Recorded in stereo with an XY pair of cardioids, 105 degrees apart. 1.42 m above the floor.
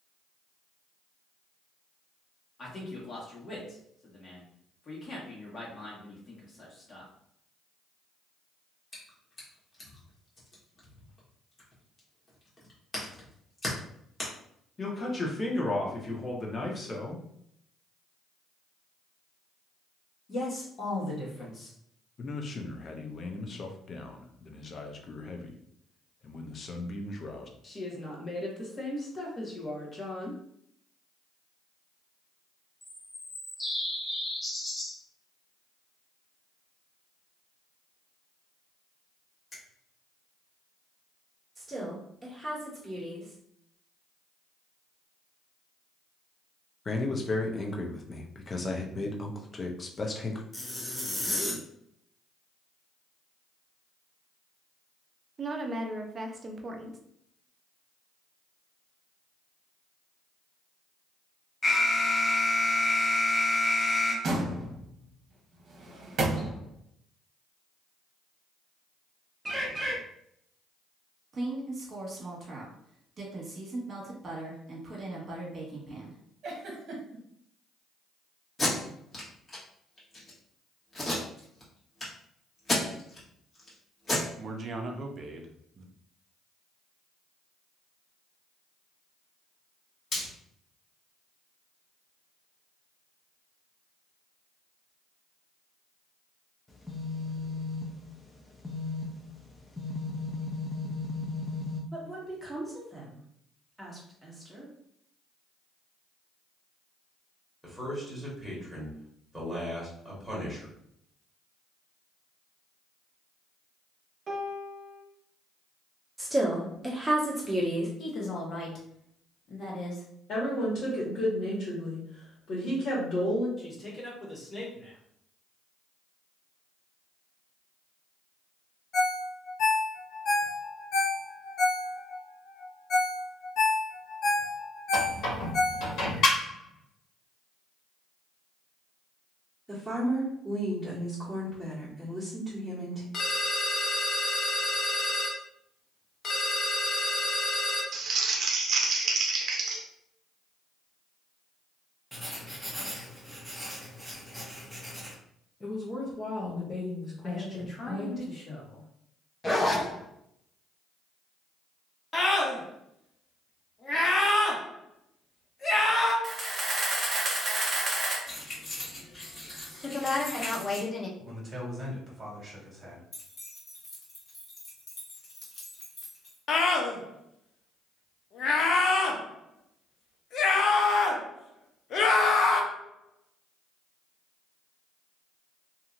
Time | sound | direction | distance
2.6 | a man speaking | 35° left | 1.6 m
8.9 | chewing | 25° left | 1.3 m
14.8 | a man speaking | 30° left | 1.1 m
20.3 | a man speaking | 45° left | 1.6 m
22.2 | a man speaking | 45° left | 0.6 m
27.6 | a woman speaking | 25° left | 1.2 m
32.8 | a bird | 15° left | 0.8 m
39.5 | a finger snap | 30° left | 1.4 m
41.5 | a woman speaking | 10° right | 1.4 m
46.9 | a man speaking | 30° left | 0.6 m
50.5 | a zipper | 15° left | 0.8 m
55.4 | a woman speaking | 35° right | 0.6 m
61.6 | an alarm | 15° left | 0.8 m
64.2 | a door slam | 60° right | 1.0 m
69.5 | a bird | 20° right | 1.0 m
71.3 | a woman speaking | 45° right | 1.4 m
76.4 | a giggle | 60° right | 0.9 m
78.6 | tape being pulled | 25° left | 1.5 m
84.4 | a man speaking | 45° right | 0.6 m
90.1 | frying | 50° left | 1.7 m
96.7 | a phone buzzing | 15° left | 0.7 m
101.9 | a woman speaking | 5° right | 1.3 m
107.6 | a man speaking | 5° left | 1.5 m
114.3 | a piano | 40° right | 0.7 m
116.2 | a woman speaking | 10° right | 1.2 m
118.0 | a woman speaking | 50° left | 1.1 m
120.3 | a woman speaking | 60° left | 1.5 m
123.6 | a man speaking | 15° left | 1.5 m
128.9 | a ringtone | 65° left | 1.1 m
134.9 | a squeak | 70° left | 1.5 m
139.7 | a woman speaking | 10° right | 1.4 m
143.1 | a ringtone | 55° left | 1.1 m
147.9 | crumpling | 60° right | 0.7 m
152.1 | writing | 5° right | 1.0 m
155.6 | a woman speaking | 25° left | 0.8 m
157.2 | a man speaking | 35° left | 1.6 m
159.4 | a zipper | 20° left | 0.8 m
162.1 | a scream | 35° left | 1.4 m
166.2 | a camera shutter | 40° right | 0.9 m
168.3 | keys jangling | 30° left | 1.7 m
169.8 | a woman speaking | 30° left | 0.9 m
171.2 | a man speaking | 30° right | 1.5 m
173.1 | keys jangling | 40° left | 1.7 m
176.5 | a scream | 55° left | 0.7 m